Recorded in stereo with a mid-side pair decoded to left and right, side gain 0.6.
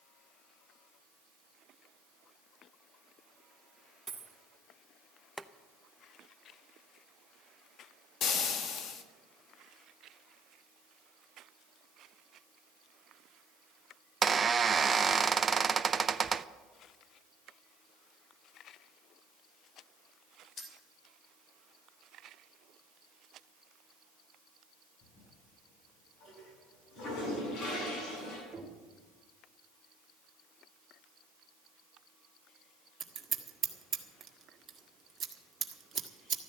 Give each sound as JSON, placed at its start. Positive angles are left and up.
{"t": 4.1, "sound": "a dropped coin", "azimuth_deg": -15, "distance_m": 3.5}
{"t": 5.4, "sound": "boiling", "azimuth_deg": -5, "distance_m": 0.7}
{"t": 8.2, "sound": "frying", "azimuth_deg": 55, "distance_m": 1.4}
{"t": 14.2, "sound": "a squeak", "azimuth_deg": -25, "distance_m": 0.6}
{"t": 20.6, "sound": "keys jangling", "azimuth_deg": 50, "distance_m": 3.0}
{"t": 25.0, "sound": "a toilet flushing", "azimuth_deg": 60, "distance_m": 8.5}
{"t": 28.5, "sound": "knocking", "azimuth_deg": -20, "distance_m": 3.0}
{"t": 33.0, "sound": "scissors", "azimuth_deg": -35, "distance_m": 1.7}